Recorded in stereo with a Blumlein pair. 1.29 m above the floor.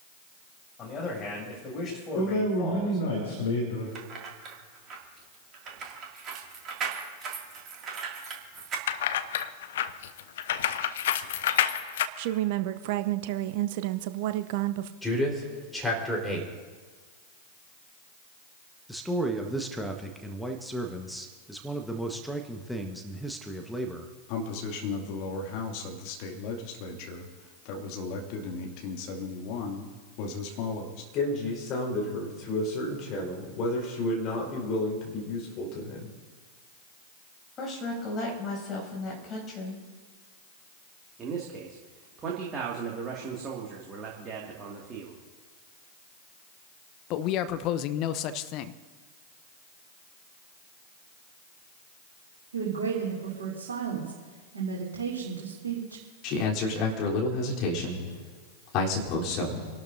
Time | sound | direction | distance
0.8 | a man speaking | 25° left | 7 m
2.1 | a man speaking | 60° left | 3.5 m
4.0 | keys jangling | 30° right | 2.5 m
8.9 | keys jangling | 60° left | 0.6 m
12.2 | a woman speaking | 50° right | 0.7 m
15.0 | a man speaking | 5° left | 4.5 m
18.9 | a man speaking | straight ahead | 1.3 m
24.3 | a man speaking | 45° left | 2.5 m
31.1 | a man speaking | 35° left | 4.5 m
37.6 | a woman speaking | 25° left | 7.5 m
41.2 | a man speaking | 25° right | 2 m
47.1 | a man speaking | 40° left | 0.8 m
52.5 | a woman speaking | 65° right | 3 m
56.2 | a man speaking | 40° left | 3.5 m